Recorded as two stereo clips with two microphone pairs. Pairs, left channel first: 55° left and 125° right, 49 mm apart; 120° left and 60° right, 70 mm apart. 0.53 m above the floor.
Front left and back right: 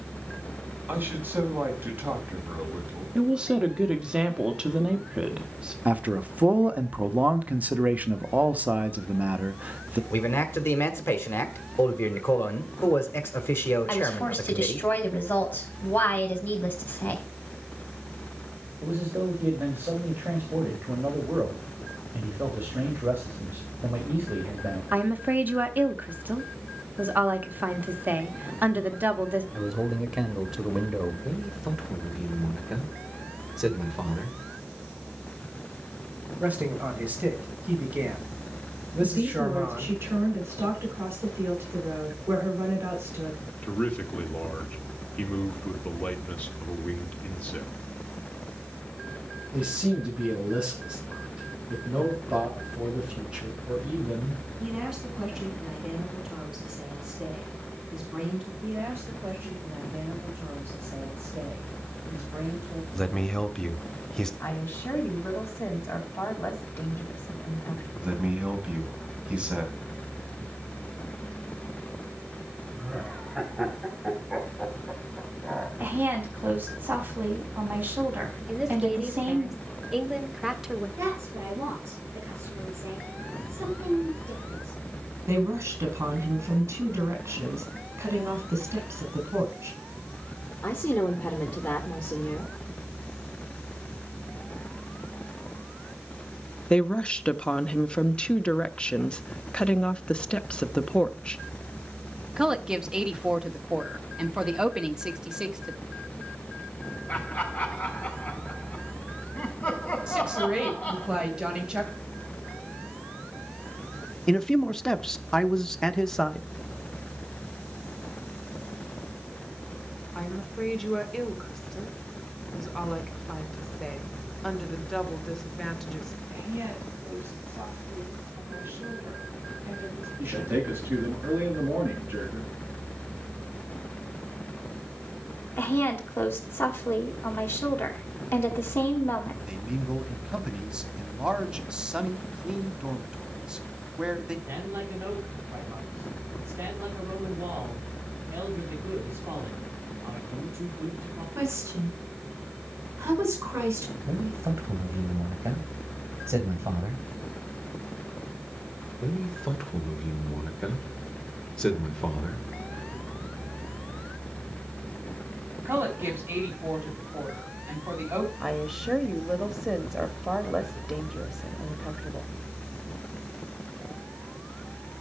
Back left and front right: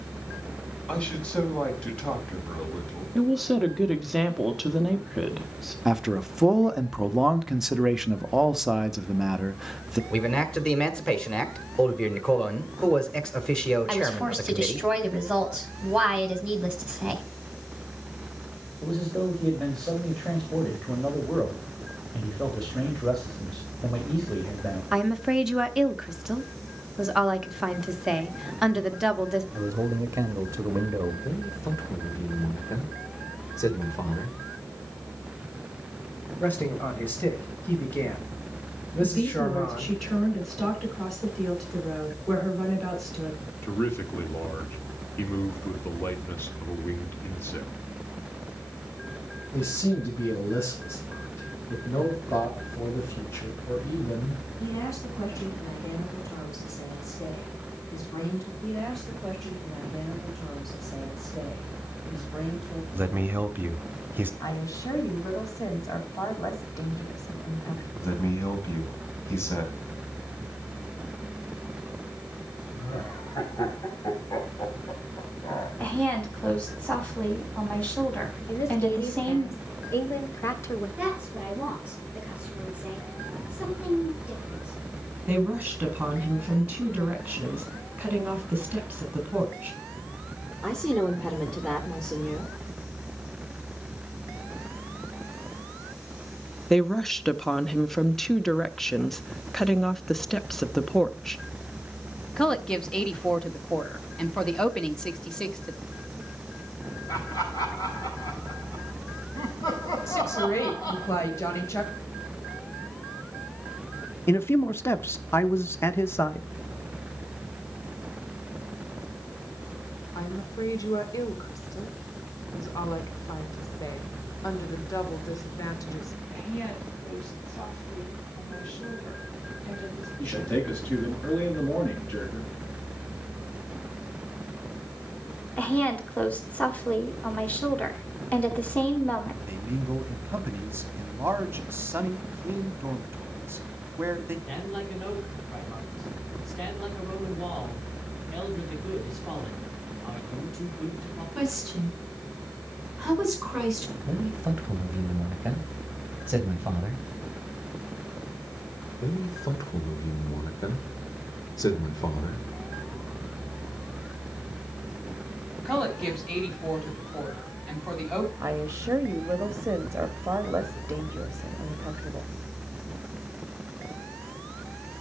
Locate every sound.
0.9 s a man speaking: 170° right, 3 m
3.1 s a woman speaking: 145° right, 1.1 m
5.8 s a man speaking: 140° right, 0.8 m
10.1 s a man speaking: 40° left, 1.8 m
13.9 s a woman speaking: 25° left, 2 m
18.8 s a man speaking: 160° right, 2.5 m
24.9 s a woman speaking: 140° right, 1.1 m
29.5 s a man speaking: 45° right, 0.9 m
31.2 s a man speaking: 155° left, 1.9 m
36.4 s a man speaking: straight behind, 3 m
39.0 s a woman speaking: 155° right, 7 m
43.6 s a man speaking: 85° left, 1.3 m
49.5 s a man speaking: 170° left, 4 m
54.6 s a woman speaking: 155° left, 4.5 m
58.6 s a woman speaking: 155° right, 2.5 m
62.9 s a man speaking: 15° right, 1.0 m
64.4 s a woman speaking: 85° left, 3.5 m
68.0 s a man speaking: 165° left, 3 m
72.7 s laughter: 145° left, 3 m
75.8 s a woman speaking: 170° right, 4.5 m
78.5 s a woman speaking: 155° left, 1.6 m
81.0 s a woman speaking: 135° right, 8.5 m
85.3 s a woman speaking: 130° right, 3.5 m
90.6 s a woman speaking: 35° left, 1.6 m
96.7 s a woman speaking: 35° left, 0.6 m
102.4 s a woman speaking: straight behind, 1.0 m
107.1 s laughter: 110° left, 4.5 m
110.1 s a woman speaking: 165° left, 3.5 m
114.3 s a man speaking: 120° left, 0.8 m
120.2 s a woman speaking: 135° left, 1.7 m
126.3 s a woman speaking: 160° right, 9 m
130.2 s a man speaking: 170° right, 7.5 m
135.6 s a woman speaking: 50° left, 2.5 m
139.5 s a man speaking: 65° right, 1.2 m
144.5 s a man speaking: 155° right, 5 m
151.3 s a woman speaking: 145° right, 4.5 m
154.1 s a man speaking: 130° right, 2.5 m
159.0 s a man speaking: 125° left, 1.8 m
165.7 s a woman speaking: 160° right, 4.5 m
168.4 s a woman speaking: 35° right, 1.0 m